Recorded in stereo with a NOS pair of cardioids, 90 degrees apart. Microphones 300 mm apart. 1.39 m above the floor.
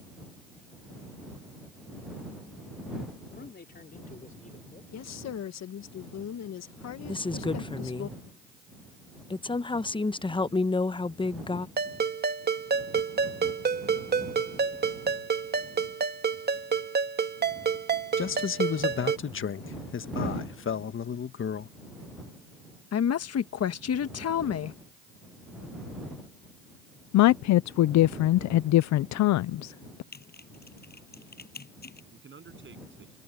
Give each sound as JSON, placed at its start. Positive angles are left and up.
{"t": 3.3, "sound": "a man speaking", "azimuth_deg": 35}
{"t": 4.9, "sound": "a woman speaking", "azimuth_deg": 60}
{"t": 7.1, "sound": "a woman speaking", "azimuth_deg": 15}
{"t": 11.8, "sound": "a ringtone", "azimuth_deg": -35}
{"t": 18.2, "sound": "a man speaking", "azimuth_deg": 45}
{"t": 22.9, "sound": "a woman speaking", "azimuth_deg": 55}
{"t": 27.1, "sound": "a woman speaking", "azimuth_deg": 70}
{"t": 30.1, "sound": "typing on a keyboard", "azimuth_deg": 30}
{"t": 32.1, "sound": "a man speaking", "azimuth_deg": -40}